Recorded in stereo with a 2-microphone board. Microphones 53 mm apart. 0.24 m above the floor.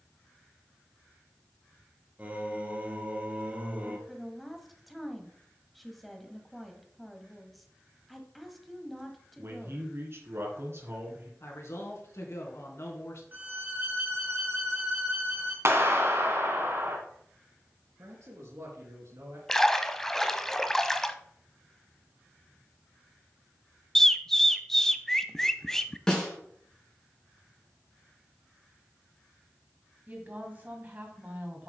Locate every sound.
2.2 s singing: 25° right (ahead or behind), 1.3 m
4.1 s a woman speaking: centre (ahead or behind), 1.4 m
9.4 s a man speaking: 55° right (ahead or behind), 3 m
11.4 s a man speaking: 60° left (ahead or behind), 3 m
13.3 s a violin: 40° right (ahead or behind), 3 m
15.7 s a clap: 55° right (ahead or behind), 2.5 m
18.0 s a man speaking: 70° right (ahead or behind), 3.5 m
19.5 s a splash: 5° left (ahead or behind), 0.7 m
23.9 s a bird: 10° left (ahead or behind), 0.5 m
26.1 s a snare drum: 10° left (ahead or behind), 3.5 m
30.1 s a woman speaking: 35° right (ahead or behind), 1.9 m